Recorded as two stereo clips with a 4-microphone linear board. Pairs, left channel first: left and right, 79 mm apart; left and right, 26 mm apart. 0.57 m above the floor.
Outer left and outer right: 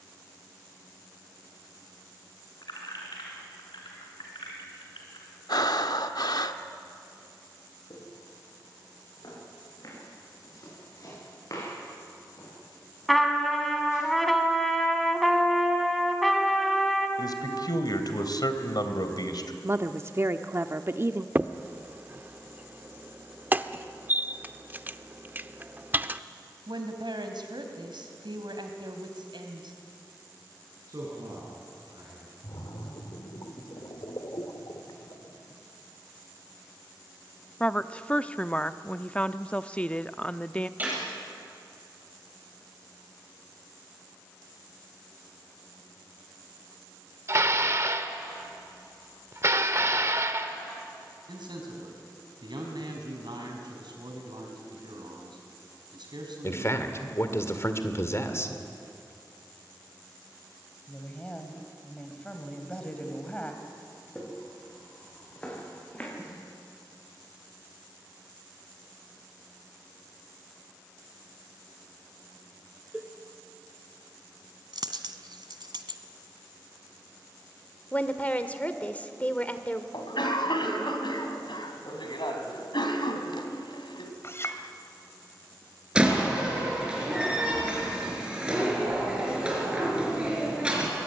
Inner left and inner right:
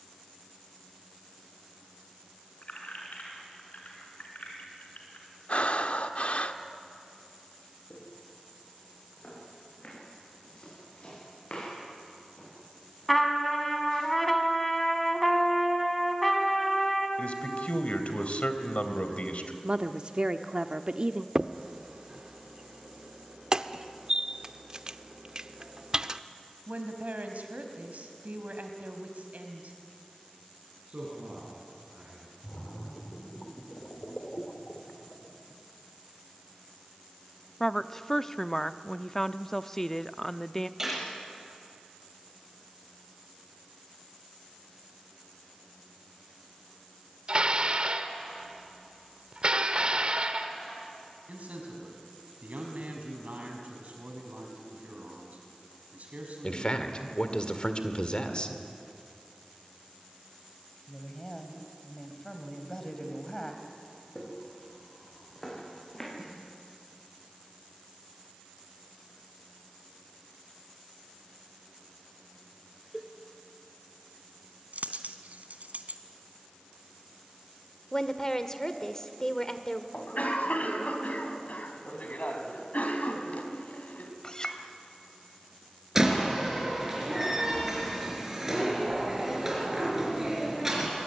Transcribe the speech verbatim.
It is peculiar to a certain number of these. Mother was very clever, but even... When the parents heard this, they were at their wits' end. So far, Robert's first remark when he found himself seated on the dance... In fact, what does the Frenchman possess? On the other hand, remained firmly embedded in Rouen. When the parents heard this, they were at their...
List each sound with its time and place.
2.6 s keys jangling: 60° left (ahead or behind), 4.5 m; by 5.3 s 80° left, 5.5 m
5.5 s breathing: 60° left (ahead or behind), 0.8 m
7.9 s footsteps: 60° left (ahead or behind), 9.5 m; by 14.1 s 35° left (ahead or behind), 11 m
13.1 s a trumpet: centre (ahead or behind), 2 m
17.2 s a man speaking: 60° left (ahead or behind), 2.5 m
19.6 s a woman speaking: 30° right (ahead or behind), 0.8 m
21.4 s a crack: 25° right (ahead or behind), 0.6 m
26.7 s a woman speaking: 75° right (ahead or behind), 3 m
30.9 s a man speaking: 55° right (ahead or behind), 5.5 m
32.4 s a splash: 60° left (ahead or behind), 2.0 m
37.6 s a woman speaking: 15° left (ahead or behind), 0.6 m
40.8 s a gunshot: 20° right (ahead or behind), 9.5 m
47.3 s dishes clattering: 35° right (ahead or behind), 1.1 m
51.3 s a man speaking: 75° right (ahead or behind), 5 m
56.4 s a man speaking: 35° left (ahead or behind), 2 m
60.9 s a woman speaking: 15° left (ahead or behind), 3 m
64.2 s footsteps: 15° left (ahead or behind), 7.5 m; by 66.1 s 20° left (ahead or behind), 7.5 m
66.2 s a snare drum: 15° right (ahead or behind), 9 m
72.9 s a cowbell: 20° right (ahead or behind), 1.7 m
74.7 s a dropped coin: 70° right (ahead or behind), 1.4 m
77.9 s a woman speaking: 20° left (ahead or behind), 1.6 m
79.9 s a cough: 75° left (ahead or behind), 3.5 m
84.2 s a clink: 35° left (ahead or behind), 1.7 m
86.0 s a door slam: 15° right (ahead or behind), 5.5 m